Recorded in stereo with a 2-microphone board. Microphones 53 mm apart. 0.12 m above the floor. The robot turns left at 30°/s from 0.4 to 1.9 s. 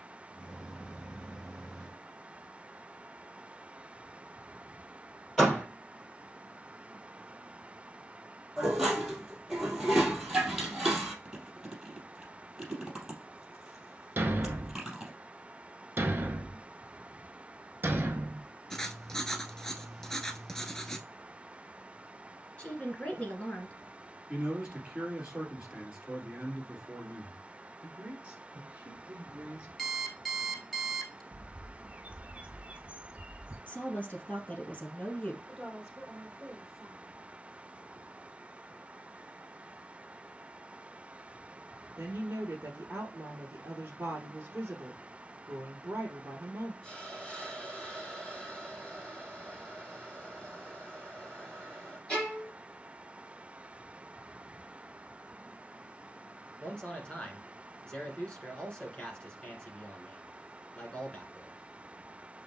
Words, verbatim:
She's been greatly alarmed. You noticed a curious circumstance toward the end of the forenoon. The Greeks acutely raised. Saul must have thought that it was of no use. The dolls were all very sad. Then he noted that the outline of the other's body was visible, growing brighter by the moment. Once on a time, Zarathustra also cast his fancy beyond man, like all Backward.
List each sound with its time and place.
5.4 s a door slam: 10° left (ahead or behind), 2.5 m
8.6 s dishes clattering: 5° right (ahead or behind), 2.0 m
11.2 s chewing: 5° right (ahead or behind), 3.5 m
14.2 s a thud: 40° right (ahead or behind), 0.7 m
18.7 s writing: 10° left (ahead or behind), 0.8 m
22.6 s a woman speaking: 25° left (ahead or behind), 1.6 m
24.3 s a man speaking: 15° right (ahead or behind), 2 m
27.8 s a man speaking: 20° right (ahead or behind), 1.9 m
29.8 s an alarm clock: 5° left (ahead or behind), 1.2 m
31.3 s a bird: 25° right (ahead or behind), 0.6 m
33.7 s a woman speaking: 25° left (ahead or behind), 2.5 m
35.5 s a woman speaking: 10° right (ahead or behind), 2.5 m
42.0 s a woman speaking: 35° right (ahead or behind), 1.2 m
46.8 s a hiss: 15° left (ahead or behind), 3 m
52.1 s a violin: 15° left (ahead or behind), 2.5 m
56.6 s a man speaking: 20° left (ahead or behind), 1.4 m